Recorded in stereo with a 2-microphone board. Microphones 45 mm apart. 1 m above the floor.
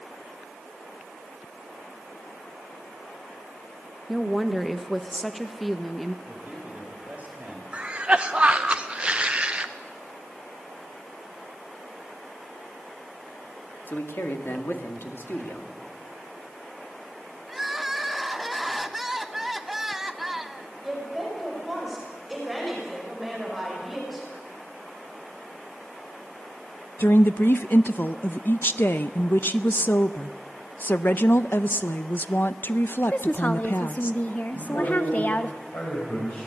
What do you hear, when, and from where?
4.1 s a woman speaking: centre (ahead or behind), 1.1 m
6.2 s a man speaking: 30° right (ahead or behind), 3 m
7.7 s a cough: 25° right (ahead or behind), 0.8 m
13.9 s a man speaking: 45° left (ahead or behind), 2.5 m
17.5 s crying: 5° right (ahead or behind), 0.9 m
20.8 s a woman speaking: 5° right (ahead or behind), 5.5 m
27.0 s a woman speaking: 45° left (ahead or behind), 0.6 m
33.1 s a woman speaking: 30° left (ahead or behind), 0.6 m
34.5 s a man speaking: 40° left (ahead or behind), 6.5 m